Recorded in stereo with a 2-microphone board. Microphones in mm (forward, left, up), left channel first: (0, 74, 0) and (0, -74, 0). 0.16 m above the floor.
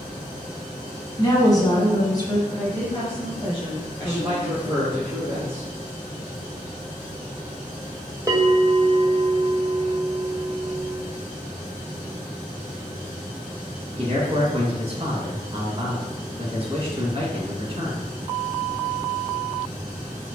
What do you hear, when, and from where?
1.2 s a woman speaking: 25° left (ahead or behind), 1.2 m
2.5 s a woman speaking: 30° left (ahead or behind), 1.8 m
4.0 s a man speaking: 50° right (ahead or behind), 2 m
8.3 s a bell: 25° right (ahead or behind), 1.1 m
14.0 s a man speaking: 45° right (ahead or behind), 1.3 m